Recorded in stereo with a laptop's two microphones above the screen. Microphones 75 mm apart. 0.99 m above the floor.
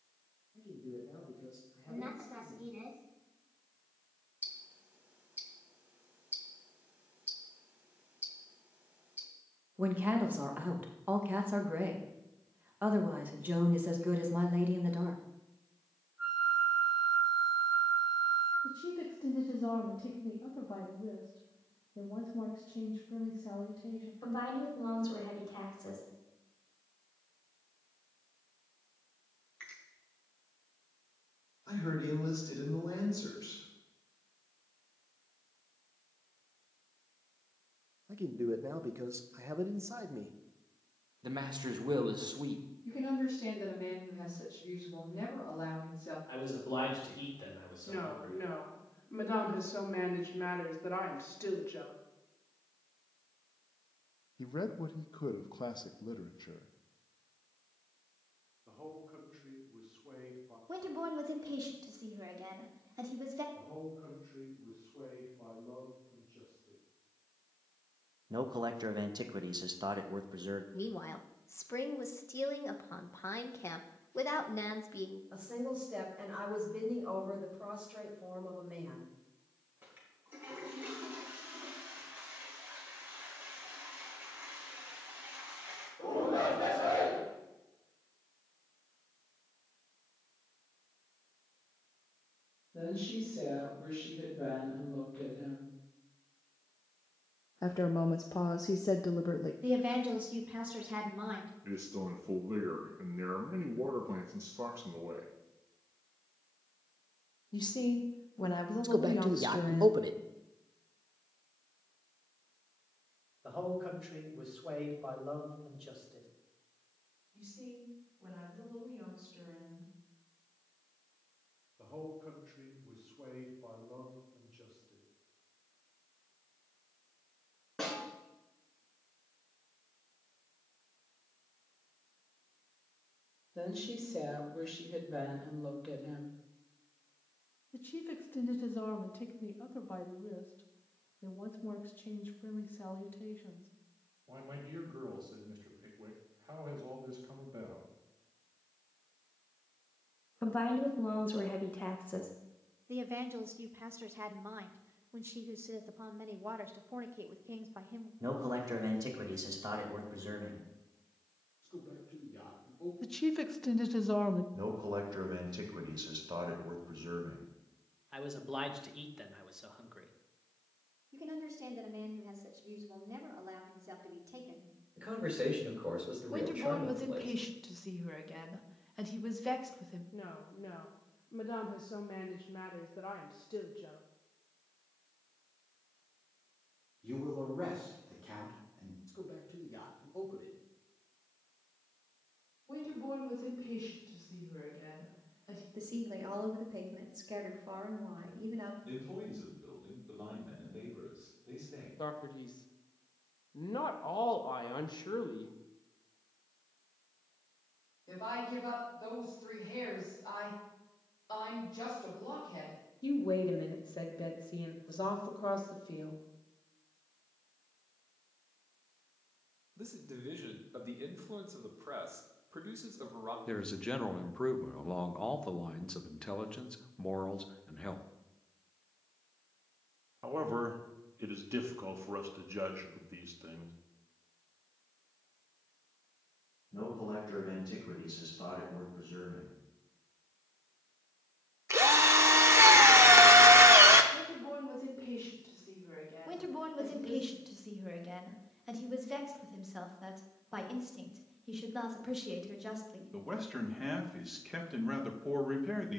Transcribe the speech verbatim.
Nuts does eat it. When candles are out, all cats are grey. Otherwise, Joan is as good as my lady in the dark. The chief extended his arm and taking the upper vital wrist, then once more exchanged friendly salutation. Combined with loans were heavy taxes. I heard he enlisted in the Lancers. I can do it now because I have it inside me. The master's will is sweet. You can understand that a man who has such views will never allow himself... I was obliged to eat them, I was so no, hungry. No, no. Madame has so managed matters that I am still jealous. He read what he could of classic literature. The whole country was swayed by... Winterbourne was impatient to see her again, and he was... The whole country was swayed by love and justice. No collector of antiquities has thought it worth preserving. Meanwhile, spring was stealing upon Pine Camp witut Nan's being... A single step, and I was bending over the prostrate form of a man. Then she sat where she had been and looked at him. After a moment's pause, he said deliberately, The evangelist you pastors had in mind. It is still in full vigor, and there are many water plants and stocks in the way. You see, when I was Let's a little go back to the yacht and open it. The whole country was swayed by love and justice. You see, when I was a little youngster and... The whole country was swayed by love and justice. Then she sat where she had been and looked at him. The chief extended his arm and taking the other by the wrist, they once more exchanged friendly salutations. Why, my dear girl, said Mister Pickwick, how has all this come about? Combined with loans were heavy taxes. The evangelist you pastors had in mind, when she who sitteth upon many waters to fornicate with kings by him... No collector of antiquities has thought it worth preserving. Let's go back to the yacht and open... The chief extended his arm and... No collector of antiquities has thought it worth preserving. I was obliged to eat them, I was so hungry. You can understand that a man who has such views will never allow himself to be taken. The conversation, of course, was the real charm of the place. Winterbourne was impatient to see her again, and he was vexed with him. No, no. Madame has so managed matters that I am still jealous. You will arrest the Count and... Let's go back to the yacht and open it. Winterbourne was impatient to see her again, and he... The seed lay all over the pavement, scattered far and wide, even out... The employees of the building, the linemen and laborers, they stay. Socrates. Not all ion, surely. If I give up those three hairs, I... I'm just a blockhead. You wait a minute, said Betsy, and was off across the field. This division of the influence of the press produces a variety... There is a general improvement along all the lines of intelligence, morals, and health. However, it is difficult for us to judge of these things. No collector of antiquities has thought it worth preserving. Winterbourne was impatient to see her again. Winterbourne was impatient to see her again, and he was vexed with himself that, by instinct, he should thus appreciate her justly. The western half is kept in rather poor repair these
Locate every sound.
0.5 s a man speaking: 50° left (ahead or behind), 4 m
1.9 s a woman speaking: 20° right (ahead or behind), 1.6 m
4.4 s ticking: 25° right (ahead or behind), 1.7 m
9.8 s a woman speaking: 25° right (ahead or behind), 0.9 m
16.2 s a flute: 25° right (ahead or behind), 5.5 m
18.6 s a woman speaking: 70° left (ahead or behind), 1.4 m
24.2 s a woman speaking: 75° left (ahead or behind), 4 m
29.6 s a finger snap: 15° left (ahead or behind), 4.5 m
31.7 s a man speaking: 65° left (ahead or behind), 3 m
38.1 s a man speaking: 40° right (ahead or behind), 0.5 m
41.2 s a man speaking: 75° right (ahead or behind), 0.9 m
42.9 s a woman speaking: 65° left (ahead or behind), 2.0 m
46.3 s a man speaking: 65° left (ahead or behind), 3.5 m
47.9 s a woman speaking: 40° left (ahead or behind), 1.9 m
54.4 s a man speaking: 80° left, 0.6 m
58.7 s a man speaking: 15° right (ahead or behind), 1.9 m
60.7 s a woman speaking: 55° right (ahead or behind), 1.6 m
63.5 s a man speaking: 45° left (ahead or behind), 4 m
68.3 s a man speaking: 70° right (ahead or behind), 0.7 m
70.7 s a woman speaking: 40° left (ahead or behind), 0.7 m
75.3 s a woman speaking: 10° right (ahead or behind), 4.5 m
79.8 s a toilet flushing: 30° right (ahead or behind), 1.8 m
86.0 s a shout: 80° left, 3.5 m
92.7 s a woman speaking: 25° left (ahead or behind), 4.5 m
97.6 s a woman speaking: 50° left (ahead or behind), 0.5 m
99.6 s a woman speaking: 20° right (ahead or behind), 1.4 m
101.6 s a man speaking: 35° right (ahead or behind), 0.8 m
107.5 s a woman speaking: 70° left (ahead or behind), 0.9 m
108.8 s a man speaking: 65° right (ahead or behind), 0.5 m
113.4 s a man speaking: centre (ahead or behind), 4.5 m
117.3 s a woman speaking: 15° right (ahead or behind), 5 m
121.8 s a man speaking: centre (ahead or behind), 2.5 m
127.8 s a snare drum: 5° left (ahead or behind), 3 m
133.6 s a woman speaking: 5° left (ahead or behind), 4 m
137.7 s a woman speaking: 30° left (ahead or behind), 1.4 m
144.3 s a man speaking: 75° right (ahead or behind), 1.7 m
150.4 s a woman speaking: 25° left (ahead or behind), 0.7 m
152.9 s a woman speaking: 35° right (ahead or behind), 0.5 m
158.2 s a man speaking: 50° right (ahead or behind), 2.0 m
161.6 s a man speaking: 40° left (ahead or behind), 2.5 m
163.0 s a woman speaking: 5° left (ahead or behind), 0.6 m
164.5 s a man speaking: 70° right (ahead or behind), 1.7 m
168.1 s a man speaking: 10° right (ahead or behind), 0.7 m
171.1 s a woman speaking: 45° right (ahead or behind), 1.8 m
175.0 s a man speaking: 15° right (ahead or behind), 3.5 m
176.3 s a woman speaking: centre (ahead or behind), 0.7 m
180.1 s a woman speaking: 70° left (ahead or behind), 0.6 m
187.0 s a man speaking: 15° left (ahead or behind), 1.8 m
189.1 s a man speaking: 50° left (ahead or behind), 4.5 m
192.7 s a woman speaking: 55° left (ahead or behind), 4 m
195.7 s a woman speaking: 65° right (ahead or behind), 1.7 m
198.8 s a man speaking: 15° right (ahead or behind), 5 m
202.0 s a man speaking: 75° left (ahead or behind), 0.8 m
208.1 s a woman speaking: 70° left (ahead or behind), 4.5 m
213.0 s a woman speaking: 80° left, 1.4 m
219.8 s a man speaking: 40° right (ahead or behind), 1.0 m
223.5 s a man speaking: 10° left (ahead or behind), 0.5 m
230.2 s a man speaking: 40° right (ahead or behind), 1.0 m
236.7 s a man speaking: 80° left, 4 m
241.7 s a drill: 35° right (ahead or behind), 0.6 m
244.1 s a woman speaking: 40° left (ahead or behind), 2.5 m
246.3 s a woman speaking: 5° right (ahead or behind), 1.0 m
253.1 s a man speaking: 5° right (ahead or behind), 0.8 m